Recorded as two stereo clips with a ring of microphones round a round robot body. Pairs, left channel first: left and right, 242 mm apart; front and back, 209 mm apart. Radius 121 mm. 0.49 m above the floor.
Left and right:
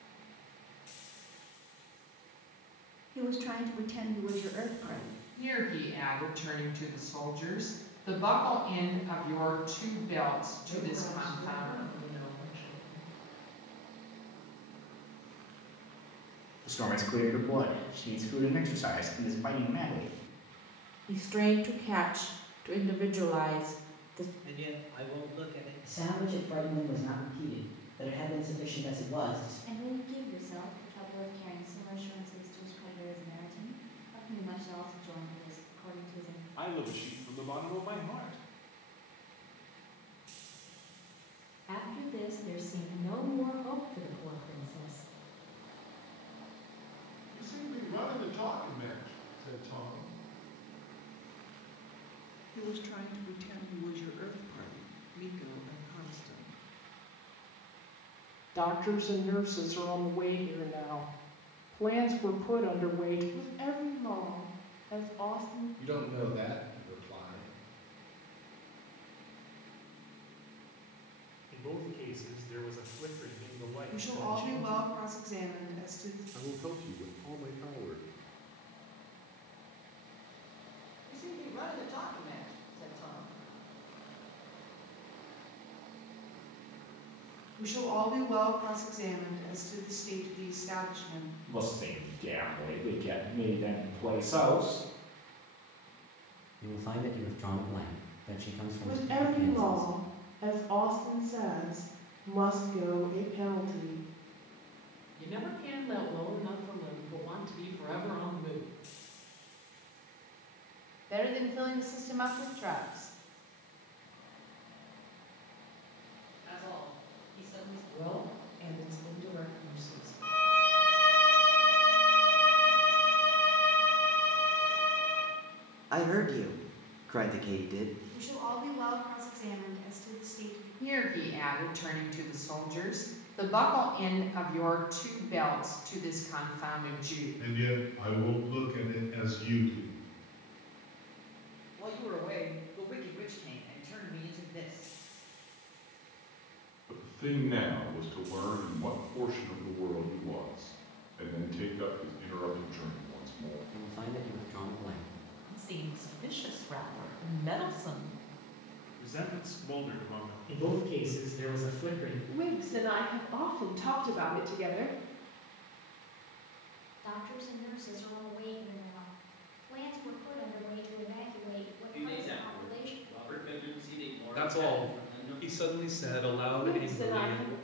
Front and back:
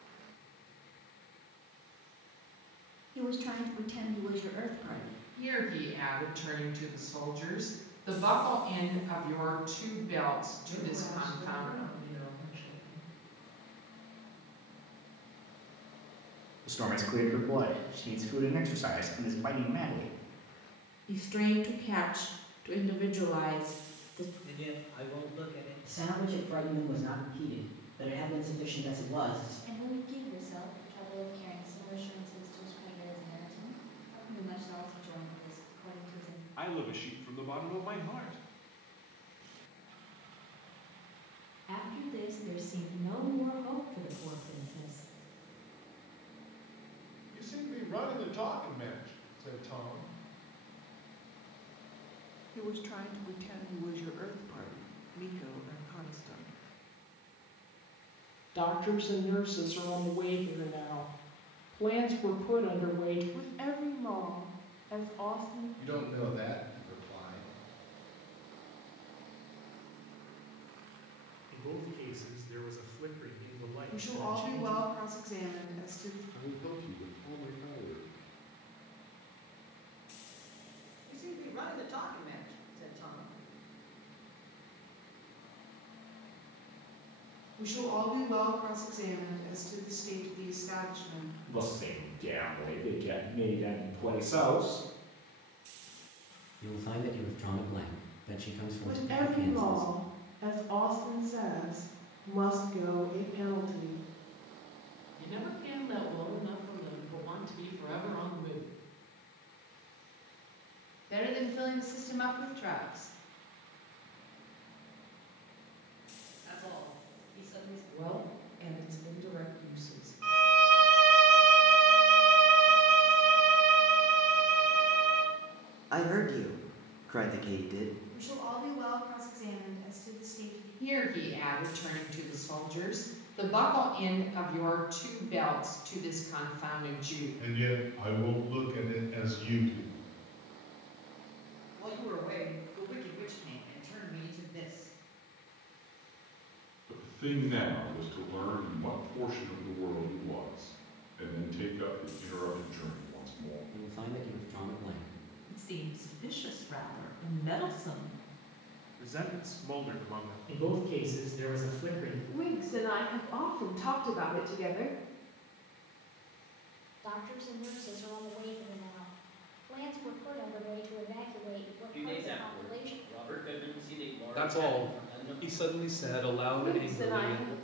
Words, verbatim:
He was trying to pretend he was your earth prey. Here, he added, turning to the soldiers, the buckle end of your two belts to this confounder. The storm has cleared her blood. She needs food and exercise, and is biting madly. He strained to catch, to individualize. The and yet, I won't look at it. The sound which had frightened them was not repeated, but it had been sufficient as it was. And will you give yourself the trouble of carrying similar assurances to his creditors in Meryton? How can be much else to join with this, according to his... In- I love a sheep from the bottom of my heart. After this, there seemed no more hope for the poor princess. You seem to be running the talk of Meryton, said Tom. He was trying to pretend he was your earth party, Miko and Coniston. Doctors and nurses are on the way here now. Plans were put underway with every mom, as Austin... You don't know that, he replied. In both cases, there was a flickering in the light. We shall all changes. Be well cross-examined as to... I will help you with all my power. You seem to be running the talking match, said Tom. We shall all be well cross-examined as to the state of the establishment. The same damn way they get made any place else. You will find that you have drawn a blank, that she comes from Topeka, Kansas. With every law, as Austin says, must go a penalty. You never can let well enough alone, but want to be forever on the move. Better than filling the system up with drugs. That's all. He suddenly... Well, and its indirect uses. I heard you, cried the katydid. We shall all be well cross-examined as to the state of the... Here, he added, turning to the soldiers, the buckle end of your two belts to this confounded Jew. And yet, I won't look at it as you do. While you were away, the wicked witch came and turned me into this. But the thing now was to learn in what portion of the world he was, and then take up his interrupted journey once more. You will find that you have drawn a blank. He seems vicious, rather, and meddlesome. Resentment smoldered among them. In both cases, there was a flickering. Wiggs and I have often talked about it together. Doctors and nurses are on the way here now. Plans were put underway to evacuate what part of the population... Robert Goodman received a large... That's all, he suddenly said aloud, angrily, and...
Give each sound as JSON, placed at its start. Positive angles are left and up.
{"t": 3.1, "sound": "a woman speaking", "azimuth_deg": -150, "distance_m": 1.0}
{"t": 5.4, "sound": "a woman speaking", "azimuth_deg": 170, "distance_m": 3.0}
{"t": 10.7, "sound": "a woman speaking", "azimuth_deg": 155, "distance_m": 3.0}
{"t": 16.7, "sound": "a man speaking", "azimuth_deg": 140, "distance_m": 1.1}
{"t": 21.1, "sound": "a woman speaking", "azimuth_deg": -15, "distance_m": 0.9}
{"t": 24.4, "sound": "a man speaking", "azimuth_deg": -65, "distance_m": 1.2}
{"t": 25.8, "sound": "a man speaking", "azimuth_deg": 165, "distance_m": 1.7}
{"t": 29.7, "sound": "a woman speaking", "azimuth_deg": -165, "distance_m": 3.5}
{"t": 36.6, "sound": "a man speaking", "azimuth_deg": 55, "distance_m": 0.9}
{"t": 41.7, "sound": "a woman speaking", "azimuth_deg": 165, "distance_m": 1.5}
{"t": 47.3, "sound": "a man speaking", "azimuth_deg": 90, "distance_m": 2.5}
{"t": 52.5, "sound": "a woman speaking", "azimuth_deg": 75, "distance_m": 0.8}
{"t": 58.5, "sound": "a woman speaking", "azimuth_deg": 25, "distance_m": 0.8}
{"t": 63.3, "sound": "a woman speaking", "azimuth_deg": 70, "distance_m": 0.9}
{"t": 65.8, "sound": "a man speaking", "azimuth_deg": -150, "distance_m": 1.8}
{"t": 71.5, "sound": "a man speaking", "azimuth_deg": 175, "distance_m": 1.3}
{"t": 73.9, "sound": "a woman speaking", "azimuth_deg": -85, "distance_m": 0.9}
{"t": 76.3, "sound": "a man speaking", "azimuth_deg": -5, "distance_m": 0.8}
{"t": 81.1, "sound": "a man speaking", "azimuth_deg": 165, "distance_m": 1.7}
{"t": 87.6, "sound": "a woman speaking", "azimuth_deg": -150, "distance_m": 2.5}
{"t": 91.5, "sound": "a man speaking", "azimuth_deg": -165, "distance_m": 3.0}
{"t": 96.6, "sound": "a man speaking", "azimuth_deg": 15, "distance_m": 1.0}
{"t": 98.8, "sound": "a woman speaking", "azimuth_deg": -150, "distance_m": 1.0}
{"t": 105.2, "sound": "a woman speaking", "azimuth_deg": -175, "distance_m": 2.5}
{"t": 111.1, "sound": "a woman speaking", "azimuth_deg": -15, "distance_m": 1.0}
{"t": 116.4, "sound": "a man speaking", "azimuth_deg": 150, "distance_m": 3.0}
{"t": 117.9, "sound": "a woman speaking", "azimuth_deg": 145, "distance_m": 1.9}
{"t": 120.2, "sound": "a violin", "azimuth_deg": 170, "distance_m": 0.6}
{"t": 125.9, "sound": "a man speaking", "azimuth_deg": -135, "distance_m": 0.7}
{"t": 128.1, "sound": "a woman speaking", "azimuth_deg": -135, "distance_m": 1.7}
{"t": 130.8, "sound": "a woman speaking", "azimuth_deg": 20, "distance_m": 1.2}
{"t": 137.4, "sound": "a man speaking", "azimuth_deg": 125, "distance_m": 2.5}
{"t": 141.8, "sound": "a man speaking", "azimuth_deg": 170, "distance_m": 1.2}
{"t": 146.9, "sound": "a man speaking", "azimuth_deg": -165, "distance_m": 3.5}
{"t": 153.7, "sound": "a man speaking", "azimuth_deg": 165, "distance_m": 1.0}
{"t": 155.5, "sound": "a woman speaking", "azimuth_deg": -20, "distance_m": 1.1}
{"t": 159.0, "sound": "a man speaking", "azimuth_deg": 115, "distance_m": 0.8}
{"t": 160.5, "sound": "a man speaking", "azimuth_deg": 150, "distance_m": 2.5}
{"t": 162.3, "sound": "a woman speaking", "azimuth_deg": -70, "distance_m": 1.0}
{"t": 167.0, "sound": "a woman speaking", "azimuth_deg": 110, "distance_m": 2.0}
{"t": 171.9, "sound": "a man speaking", "azimuth_deg": 100, "distance_m": 2.0}
{"t": 174.3, "sound": "a man speaking", "azimuth_deg": 60, "distance_m": 1.0}
{"t": 176.5, "sound": "a woman speaking", "azimuth_deg": 65, "distance_m": 1.2}